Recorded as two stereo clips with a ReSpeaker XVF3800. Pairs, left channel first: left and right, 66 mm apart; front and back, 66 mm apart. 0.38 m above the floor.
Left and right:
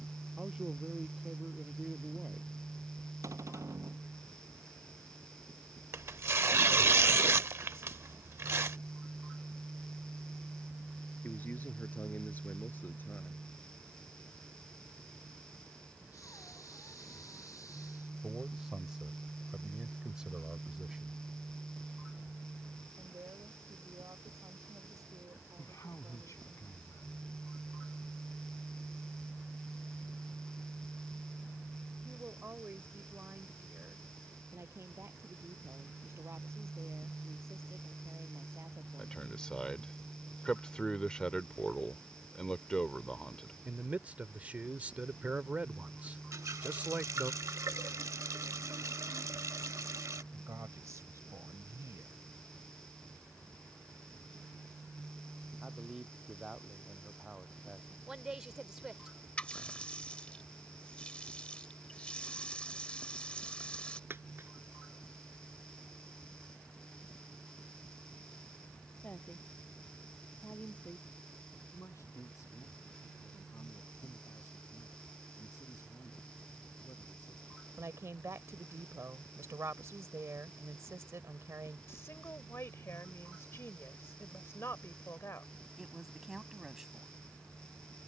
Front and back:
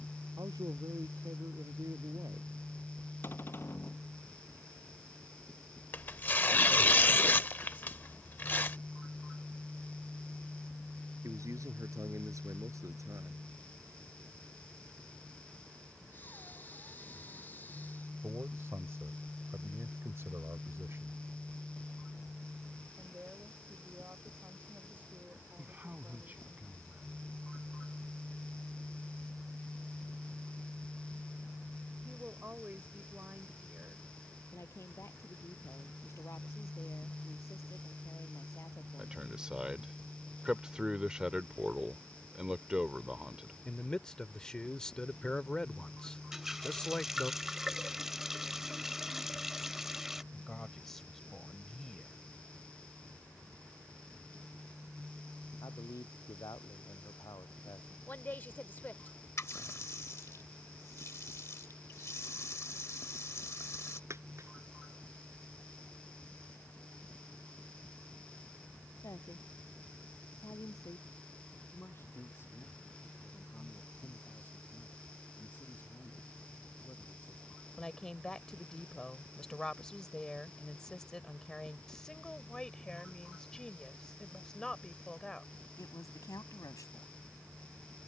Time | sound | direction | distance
0.4 | a man speaking | 165° right | ?
3.2 | a cupboard door | 55° right | ?
5.9 | tearing paper | 55° right | ?
11.2 | a man speaking | 150° left | ?
16.1 | breathing | 60° left | ?
18.2 | a man speaking | 165° right | ?
23.0 | a woman speaking | 115° right | ?
25.6 | a man speaking | 120° left | ?
32.0 | a woman speaking | 135° right | ?
34.5 | a woman speaking | 45° right | ?
39.0 | a man speaking | 135° left | ?
43.6 | a man speaking | 65° right | ?
46.3 | a running tap | 95° right | ?
50.3 | a man speaking | 85° right | ?
55.6 | a man speaking | 10° right | ?
58.1 | a woman speaking | 20° right | ?
59.4 | a running tap | 20° left | ?
64.1 | a dropped coin | 140° right | ?
69.0 | a woman speaking | 25° left | ?
71.7 | a man speaking | 50° left | ?
77.8 | a woman speaking | 75° right | ?
81.9 | a woman speaking | 75° left | ?
85.8 | a woman speaking | 5° right | ?